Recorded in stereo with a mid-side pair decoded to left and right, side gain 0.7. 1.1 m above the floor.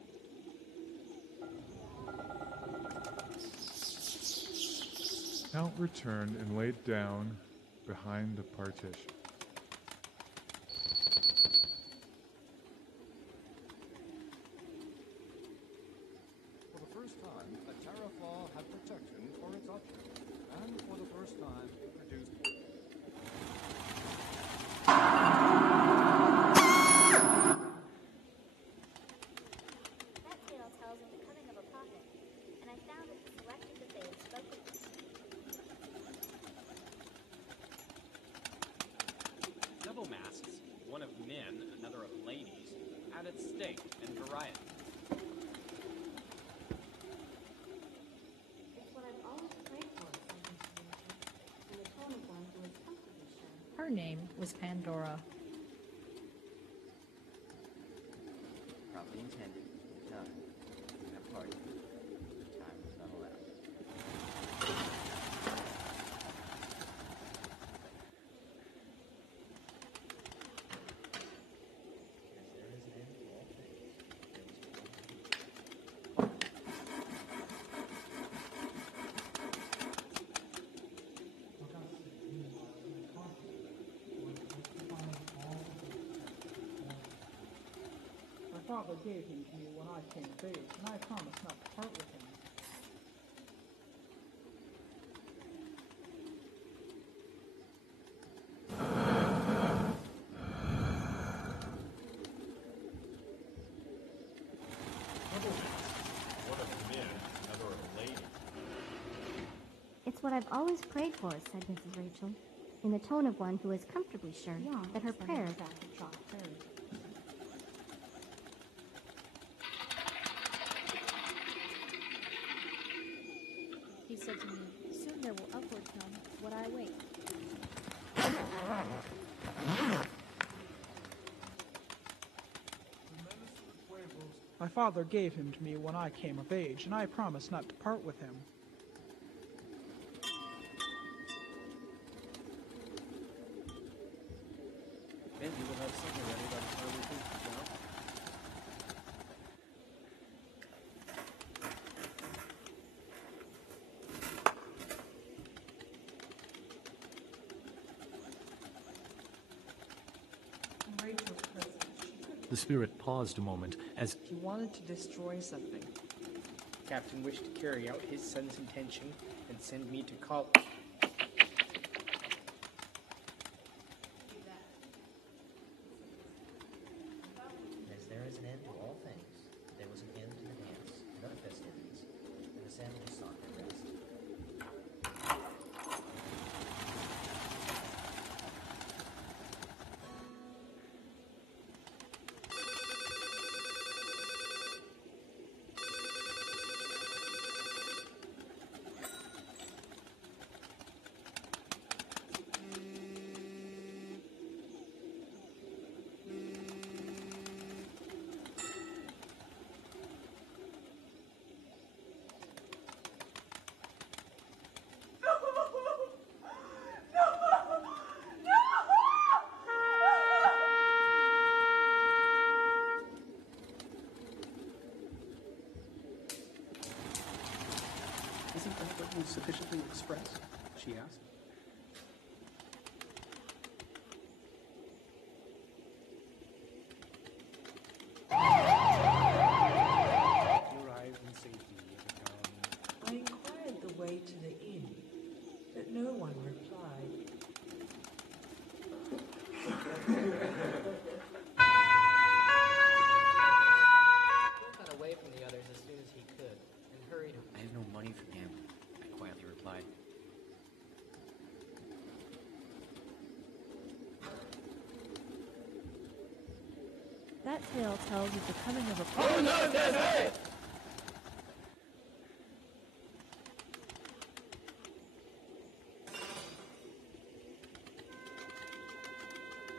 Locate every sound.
1.4 s tapping: 45° right, 9.5 m
3.4 s a bird: 65° right, 5.5 m
5.5 s a man speaking: 5° right, 0.7 m
10.7 s an alarm: 35° right, 5.5 m
16.7 s a man speaking: 60° left, 1.3 m
22.4 s a clink: straight ahead, 0.8 m
24.9 s a siren: 40° right, 2 m
26.6 s a drill: 20° left, 0.5 m
30.2 s a woman speaking: 15° left, 4.5 m
34.7 s a clink: 5° left, 1.2 m
39.8 s a man speaking: 15° left, 1.6 m
45.1 s a drawer: 55° right, 0.9 m
48.8 s a woman speaking: 50° right, 3 m
53.8 s a woman speaking: 10° right, 1.3 m
58.8 s a man speaking: 15° left, 3 m
64.6 s dishes clattering: 30° right, 8.5 m
70.7 s a microwave: 65° right, 8 m
72.3 s a man speaking: 55° right, 6.5 m
75.3 s tapping: 30° right, 0.7 m
76.6 s sawing: 30° left, 2.5 m
81.6 s a man speaking: 55° right, 9 m
88.5 s a woman speaking: 35° right, 1.9 m
92.6 s a dropped coin: 35° right, 4.5 m
98.7 s breathing: straight ahead, 1.5 m
105.3 s a man speaking: 65° left, 4 m
108.3 s a sliding door: 15° left, 1.4 m
110.1 s a woman speaking: 15° right, 0.6 m
114.6 s a woman speaking: 50° right, 1.3 m
116.9 s a snare drum: 5° right, 4 m
119.6 s typing on a keyboard: 60° left, 5.5 m
124.1 s a woman speaking: 60° left, 1.3 m
127.3 s a zipper: 20° left, 1.0 m
133.1 s a man speaking: 30° right, 5 m
134.6 s a woman speaking: 45° right, 0.6 m
140.2 s a chime: 5° left, 0.6 m
145.4 s a man speaking: 5° left, 1.4 m
150.6 s a squeak: 55° right, 2 m
154.5 s a clap: 55° right, 1.2 m
160.9 s a woman speaking: 45° right, 8 m
162.5 s a man speaking: 25° right, 0.6 m
164.2 s a woman speaking: 5° right, 1.3 m
166.9 s a man speaking: 40° right, 1.9 m
170.5 s a crack: 45° right, 0.6 m
174.3 s a woman speaking: 65° right, 7.5 m
177.9 s a man speaking: 50° right, 5 m
184.6 s keys jangling: straight ahead, 3 m
190.0 s a guitar: 20° right, 7 m
192.5 s a ringtone: 10° left, 2 m
199.0 s a bell: 5° right, 6 m
202.6 s a phone buzzing: 15° right, 1.4 m
208.6 s a bell: 40° right, 6 m
215.2 s a scream: 40° right, 0.8 m
219.7 s a trumpet: 10° left, 1.5 m
226.3 s a pop: 30° left, 4 m
228.5 s a man speaking: 50° left, 2.5 m
231.9 s tearing paper: 45° right, 8.5 m
238.3 s a siren: 30° left, 2 m
240.7 s a man speaking: 45° left, 2.5 m
243.0 s a woman speaking: 25° right, 6 m
248.9 s laughter: 15° left, 1.8 m
251.6 s a siren: 15° left, 2 m
254.6 s a man speaking: 50° left, 4 m
257.5 s a man speaking: 45° right, 1.6 m
264.2 s a microwave: 50° right, 9.5 m
267.4 s a woman speaking: 25° right, 0.5 m
269.1 s a shout: 25° right, 1.6 m
276.1 s breaking glass: 35° right, 9 m
278.1 s a trumpet: 35° right, 4 m